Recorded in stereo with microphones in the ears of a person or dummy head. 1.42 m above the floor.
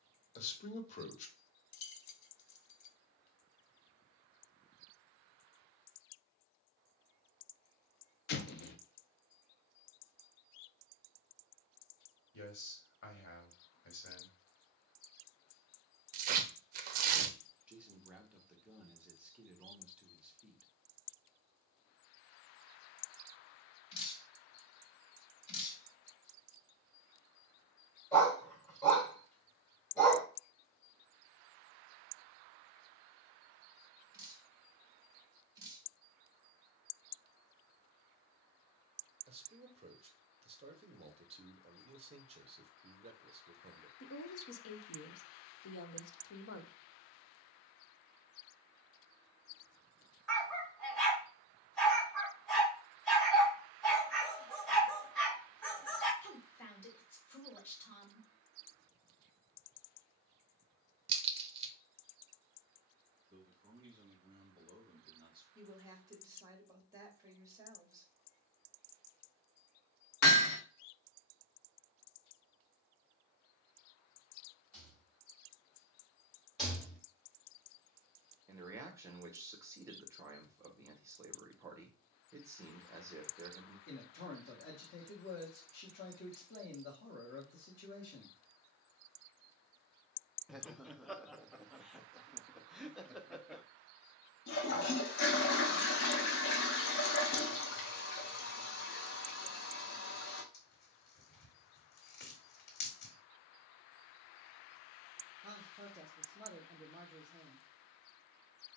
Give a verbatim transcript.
As spring approached, "Yes, I have," I said. Jason wrapped up the gun as it skidded almost to his feet. As spring approached, the starving multitude of Little Saint Joseph grew reckless with hunger. The oldest was eight years, the youngest three months. Confound it, it's foolish, Tom. Though the cronies on the ground below them did not speak. You will have to decide about that for yourselves. In the reaction which succeeded the triumph of the anti-slavery party, it seemed as if there had been... In a torrent of agitated words, she tried to explain the horror of the situation. Tom's protest was smothered under Marjorie's hand.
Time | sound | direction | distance
0.3 | a man speaking | 50° left (ahead or behind) | 1.2 m
1.7 | keys jangling | 50° left (ahead or behind) | 0.6 m
8.3 | an explosion | 50° left (ahead or behind) | 0.5 m
12.3 | a man speaking | 60° left (ahead or behind) | 1.6 m
16.1 | tearing paper | 50° right (ahead or behind) | 0.5 m
17.7 | a man speaking | centre (ahead or behind) | 1.1 m
23.9 | dripping | 30° left (ahead or behind) | 1.4 m
28.1 | a dog barking | 10° left (ahead or behind) | 2.5 m
34.1 | dripping | 15° right (ahead or behind) | 1.1 m
39.3 | a man speaking | 30° right (ahead or behind) | 0.8 m
44.0 | a woman speaking | 80° left | 0.9 m
50.3 | a dog barking | 5° left (ahead or behind) | 1.9 m
56.2 | a woman speaking | 15° left (ahead or behind) | 1.7 m
61.1 | a crack | 30° right (ahead or behind) | 0.9 m
63.3 | a man speaking | 20° right (ahead or behind) | 1.6 m
65.5 | a woman speaking | 15° right (ahead or behind) | 1.7 m
70.2 | hammering | 55° left (ahead or behind) | 1.5 m
74.7 | a rattle | 10° left (ahead or behind) | 2.5 m
76.6 | a rattle | 5° left (ahead or behind) | 2 m
78.5 | a man speaking | 10° right (ahead or behind) | 1.2 m
83.9 | a man speaking | 50° left (ahead or behind) | 1.2 m
90.5 | laughter | 5° left (ahead or behind) | 0.5 m
94.5 | a toilet flushing | 55° left (ahead or behind) | 0.8 m
100.5 | tearing paper | 60° left (ahead or behind) | 1.6 m
105.4 | a man speaking | 15° right (ahead or behind) | 0.8 m